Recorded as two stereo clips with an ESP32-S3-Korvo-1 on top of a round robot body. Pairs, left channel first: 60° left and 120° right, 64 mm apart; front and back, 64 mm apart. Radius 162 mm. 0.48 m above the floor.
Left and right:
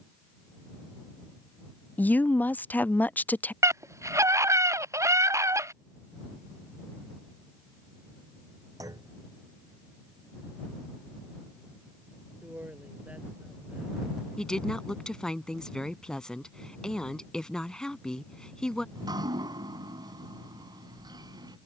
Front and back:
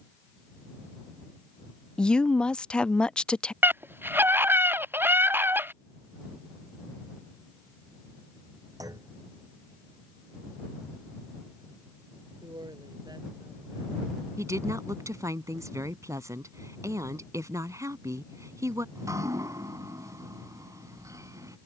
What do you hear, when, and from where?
2.0 s a woman speaking: 60° left
3.6 s a scream: 135° right
8.8 s a clunk: 150° right
12.4 s a woman speaking: 170° left
14.4 s a woman speaking: 140° left
18.9 s dripping: 140° right